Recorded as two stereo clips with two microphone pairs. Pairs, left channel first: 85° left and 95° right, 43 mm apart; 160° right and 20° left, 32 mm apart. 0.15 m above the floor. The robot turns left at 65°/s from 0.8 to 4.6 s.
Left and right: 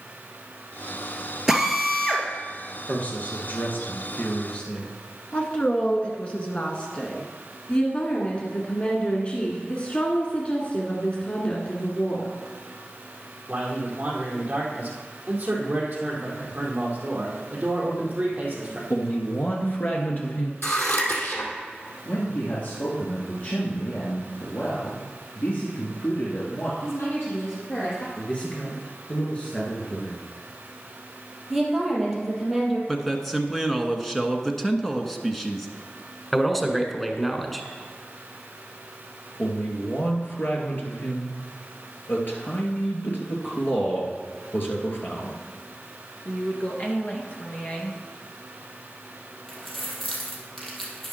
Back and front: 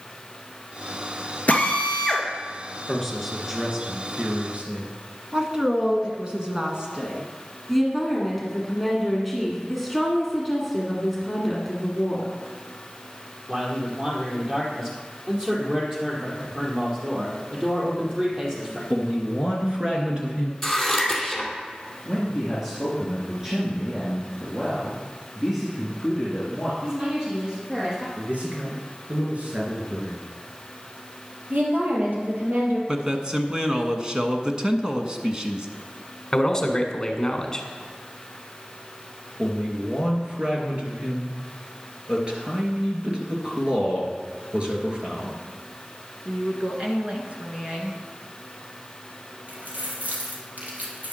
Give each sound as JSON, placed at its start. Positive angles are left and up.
{"t": 1.5, "sound": "a drill", "azimuth_deg": -170, "distance_m": 1.9}
{"t": 2.9, "sound": "a man speaking", "azimuth_deg": 135, "distance_m": 2.0}
{"t": 5.3, "sound": "a woman speaking", "azimuth_deg": 60, "distance_m": 1.6}
{"t": 7.7, "sound": "a woman speaking", "azimuth_deg": 110, "distance_m": 2.0}
{"t": 13.5, "sound": "a man speaking", "azimuth_deg": -40, "distance_m": 4.0}
{"t": 18.9, "sound": "a man speaking", "azimuth_deg": 80, "distance_m": 1.7}
{"t": 20.6, "sound": "scissors", "azimuth_deg": 115, "distance_m": 2.5}
{"t": 22.1, "sound": "a man speaking", "azimuth_deg": 95, "distance_m": 3.0}
{"t": 26.8, "sound": "a woman speaking", "azimuth_deg": 85, "distance_m": 4.0}
{"t": 28.2, "sound": "a man speaking", "azimuth_deg": 30, "distance_m": 2.5}
{"t": 31.5, "sound": "a woman speaking", "azimuth_deg": -5, "distance_m": 3.0}
{"t": 32.9, "sound": "a man speaking", "azimuth_deg": 10, "distance_m": 1.2}
{"t": 36.3, "sound": "a man speaking", "azimuth_deg": 170, "distance_m": 1.4}
{"t": 39.4, "sound": "a man speaking", "azimuth_deg": 75, "distance_m": 2.5}
{"t": 46.2, "sound": "a woman speaking", "azimuth_deg": 55, "distance_m": 2.0}
{"t": 49.5, "sound": "keys jangling", "azimuth_deg": 5, "distance_m": 3.0}